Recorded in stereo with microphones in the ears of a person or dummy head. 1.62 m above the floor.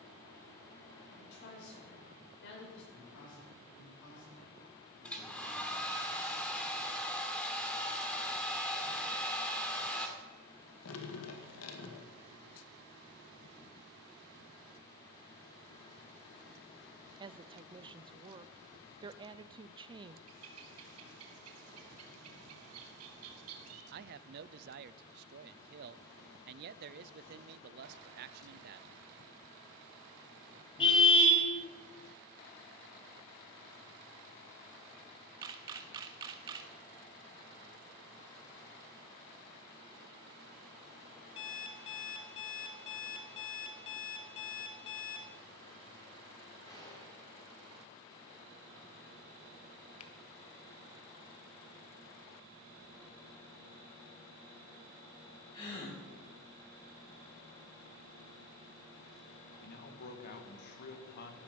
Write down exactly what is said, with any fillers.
As the technicians work, their attitude changed. I have no desire to destroy and kill, and yet there is within me the lust for action and battle. He now broke out in shrill cunning.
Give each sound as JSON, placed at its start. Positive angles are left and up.
{"t": 1.1, "sound": "a woman speaking", "side_deg": 60, "distance_m": 5.5}
{"t": 2.9, "sound": "a man speaking", "side_deg": 70, "distance_m": 7.5}
{"t": 5.0, "sound": "a hair dryer", "side_deg": 5, "distance_m": 2.5}
{"t": 10.8, "sound": "dripping", "side_deg": 85, "distance_m": 1.9}
{"t": 17.2, "sound": "a woman speaking", "side_deg": -25, "distance_m": 0.6}
{"t": 20.3, "sound": "a bird", "side_deg": -85, "distance_m": 1.8}
{"t": 23.9, "sound": "a man speaking", "side_deg": -55, "distance_m": 0.6}
{"t": 30.8, "sound": "a car horn", "side_deg": 25, "distance_m": 3.5}
{"t": 35.4, "sound": "a camera shutter", "side_deg": -25, "distance_m": 1.2}
{"t": 41.4, "sound": "an alarm clock", "side_deg": 25, "distance_m": 1.0}
{"t": 46.7, "sound": "a gunshot", "side_deg": 20, "distance_m": 5.0}
{"t": 50.0, "sound": "a finger snap", "side_deg": 35, "distance_m": 0.8}
{"t": 55.5, "sound": "a gasp", "side_deg": 25, "distance_m": 6.0}
{"t": 59.6, "sound": "a man speaking", "side_deg": 55, "distance_m": 1.8}